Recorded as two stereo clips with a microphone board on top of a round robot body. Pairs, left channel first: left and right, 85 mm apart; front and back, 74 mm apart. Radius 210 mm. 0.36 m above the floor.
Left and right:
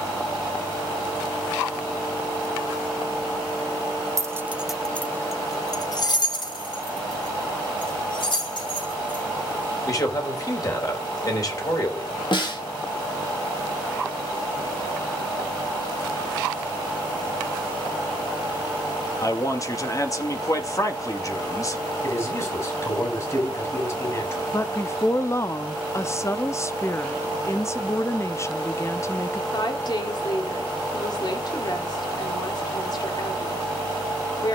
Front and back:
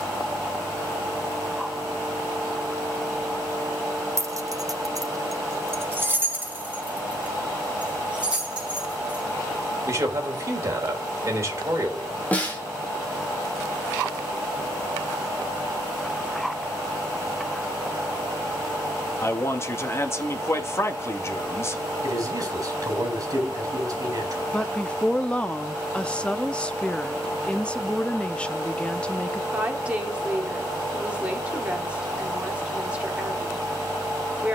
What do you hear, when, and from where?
4.2 s keys jangling: 135° right, 1.3 m; by 9.2 s 105° left, 6 m
9.9 s a man speaking: 135° left, 3.5 m
12.3 s a snare drum: 70° left, 3 m
19.2 s a man speaking: 50° left, 2 m
22.0 s a man speaking: 145° left, 5 m
24.5 s a woman speaking: 65° left, 0.9 m
29.5 s a woman speaking: 110° left, 2.5 m